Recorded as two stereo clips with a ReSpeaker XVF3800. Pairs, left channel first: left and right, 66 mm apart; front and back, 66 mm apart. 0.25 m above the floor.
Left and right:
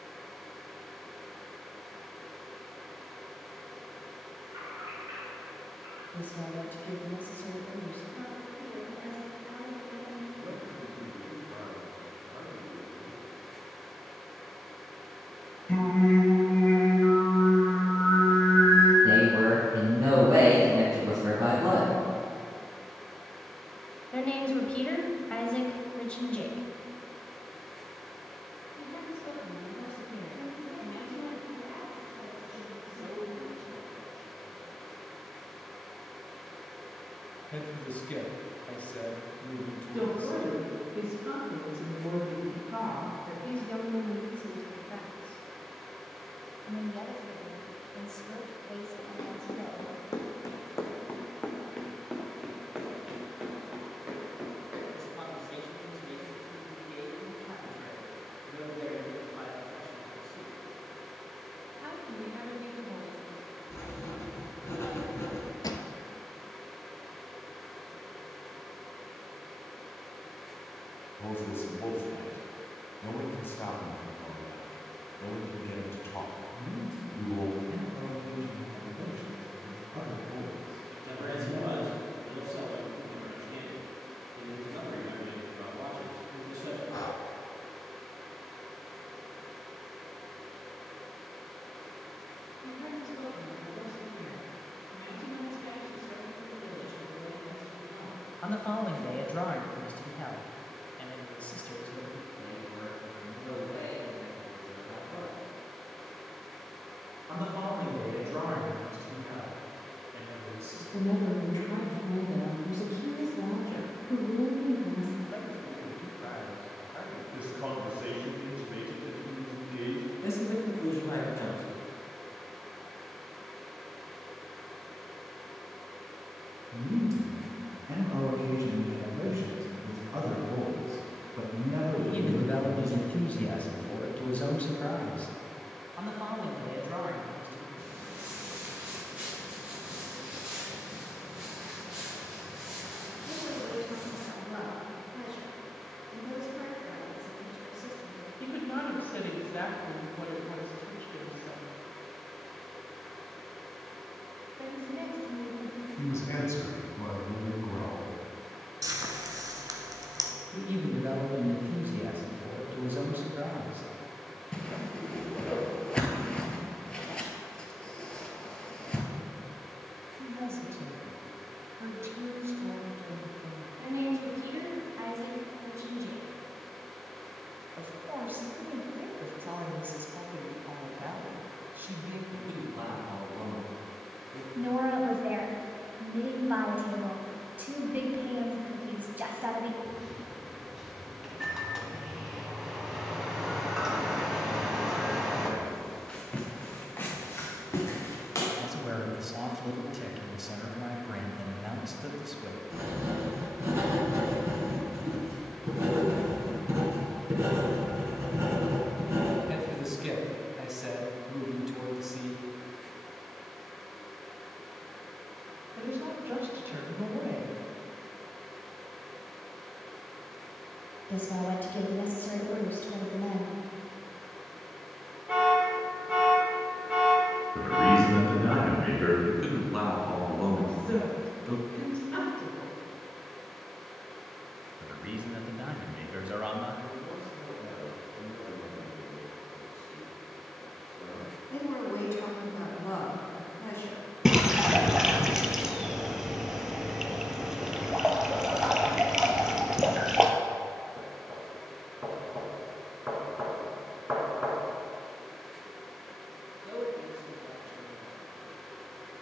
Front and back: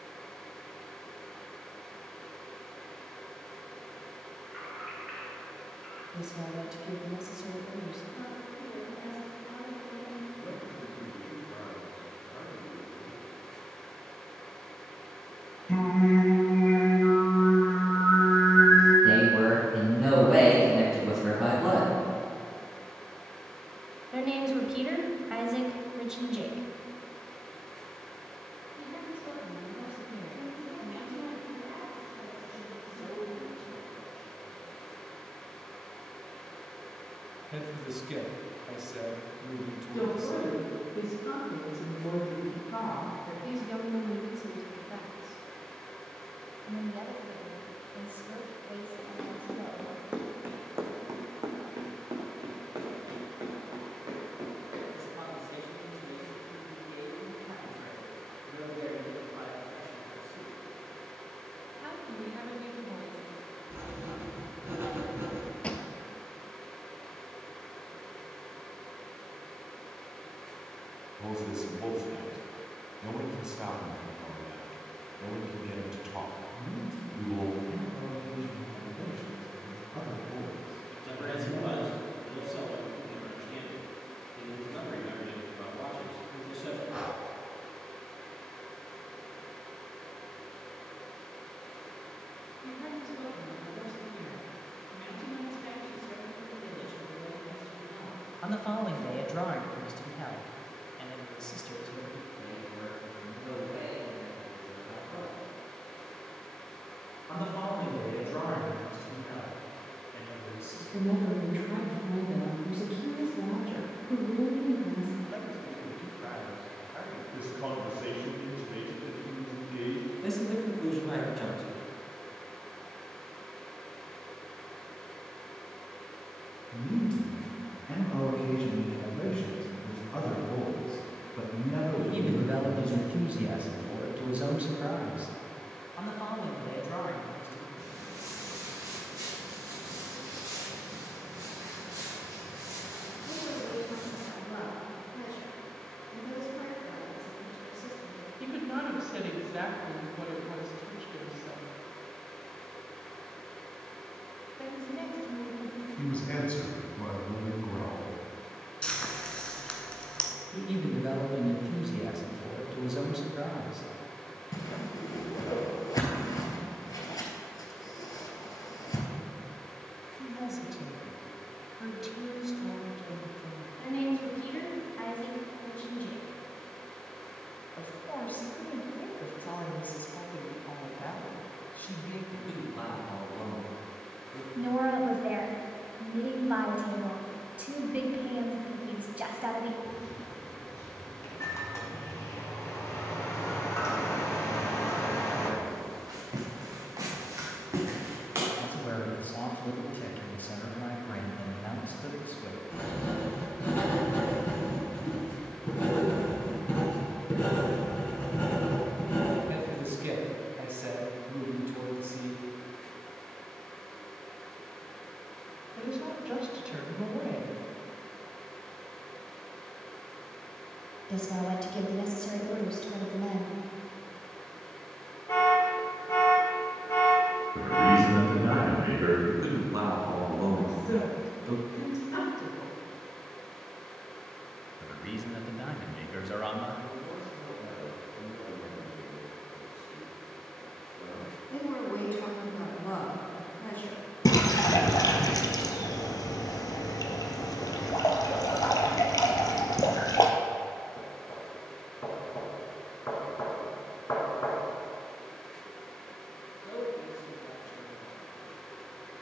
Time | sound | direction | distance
4.5 | keys jangling | 100° right | 3 m
6.1 | a woman speaking | 105° left | 1.1 m
8.1 | a woman speaking | 25° right | 3 m
10.3 | a man speaking | 75° right | 3 m
15.7 | singing | 55° left | 1.5 m
19.0 | a man speaking | 110° right | 2.5 m
24.1 | a woman speaking | 115° left | 0.9 m
28.8 | a woman speaking | 130° left | 2.0 m
30.3 | a woman speaking | 160° right | 2 m
33.0 | a man speaking | 80° right | 1.7 m
37.5 | a man speaking | 100° left | 1.0 m
39.9 | a woman speaking | 35° right | 2.5 m
43.4 | a woman speaking | 95° left | 0.9 m
46.6 | a woman speaking | 165° left | 1.0 m
49.0 | running footsteps | 80° left | 1.9 m
54.9 | a man speaking | 175° left | 1.9 m
61.8 | a woman speaking | 130° right | 1.2 m
63.7 | writing | 135° left | 1.2 m
65.6 | a pop | 70° left | 0.7 m
71.2 | a man speaking | 105° left | 1.6 m
76.5 | a man speaking | 110° right | 3 m
80.9 | a man speaking | 90° right | 3 m
86.9 | breathing | 105° left | 0.9 m
92.6 | a woman speaking | 90° left | 3 m
98.4 | a man speaking | 60° left | 1.0 m
102.4 | a man speaking | 140° left | 2.5 m
107.3 | a man speaking | 50° right | 3.5 m
110.9 | a woman speaking | 110° left | 3.5 m
115.2 | a man speaking | 110° left | 1.5 m
117.3 | a man speaking | 140° right | 1.5 m
120.2 | a man speaking | 85° left | 1.9 m
126.7 | a man speaking | 75° right | 2.5 m
132.0 | a man speaking | 135° left | 1.3 m
136.0 | a man speaking | 35° right | 1.5 m
137.8 | footsteps | 145° right | 3 m
143.3 | a woman speaking | 15° right | 2.5 m
148.4 | a woman speaking | 110° left | 1.5 m
154.6 | a woman speaking | 65° right | 1.6 m
156.0 | a man speaking | 60° left | 1.8 m
158.8 | frying | 75° right | 1.1 m
160.5 | a man speaking | 105° right | 1.8 m
164.5 | a whoosh | 15° left | 1.3 m
170.2 | a woman speaking | 100° right | 1.2 m
173.8 | a woman speaking | 65° right | 2.0 m
177.8 | a woman speaking | 45° right | 1.2 m
182.3 | a man speaking | 90° right | 3 m
184.6 | a woman speaking | 130° right | 1.2 m
189.8 | a microwave | 10° right | 1.9 m
195.6 | footsteps | 175° left | 1.7 m
198.6 | a man speaking | 10° right | 1.2 m
202.7 | writing | 55° right | 3 m
209.5 | a man speaking | 170° right | 1.3 m
215.8 | a woman speaking | 115° right | 1.5 m
221.1 | a woman speaking | 65° left | 1.6 m
225.3 | an alarm | 25° right | 2.5 m
227.6 | a man speaking | 170° left | 2.5 m
229.2 | a man speaking | 175° right | 2 m
230.6 | a woman speaking | 25° left | 2.5 m
234.8 | a man speaking | 90° right | 0.9 m
236.9 | a man speaking | 150° left | 3.5 m
241.5 | a woman speaking | 50° left | 1.8 m
244.2 | a splash | 10° right | 0.9 m
251.0 | knocking | 30° right | 1.8 m
256.6 | a man speaking | 20° right | 2.5 m